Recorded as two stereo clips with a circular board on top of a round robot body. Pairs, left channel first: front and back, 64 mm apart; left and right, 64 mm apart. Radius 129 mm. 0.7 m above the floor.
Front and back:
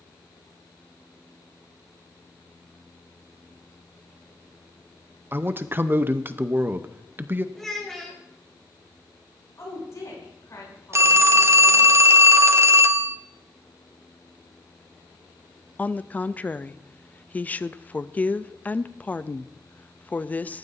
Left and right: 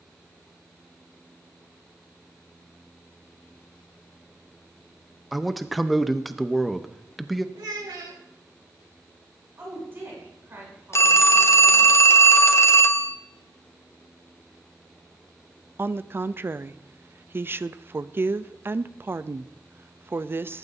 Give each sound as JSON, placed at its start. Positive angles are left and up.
{"t": 5.3, "sound": "a man speaking", "azimuth_deg": 180, "distance_m": 0.9}
{"t": 7.5, "sound": "a child speaking", "azimuth_deg": -85, "distance_m": 2.5}
{"t": 9.6, "sound": "a woman speaking", "azimuth_deg": -35, "distance_m": 6.5}
{"t": 10.9, "sound": "a phone ringing", "azimuth_deg": 135, "distance_m": 0.7}
{"t": 15.8, "sound": "a woman speaking", "azimuth_deg": -55, "distance_m": 0.6}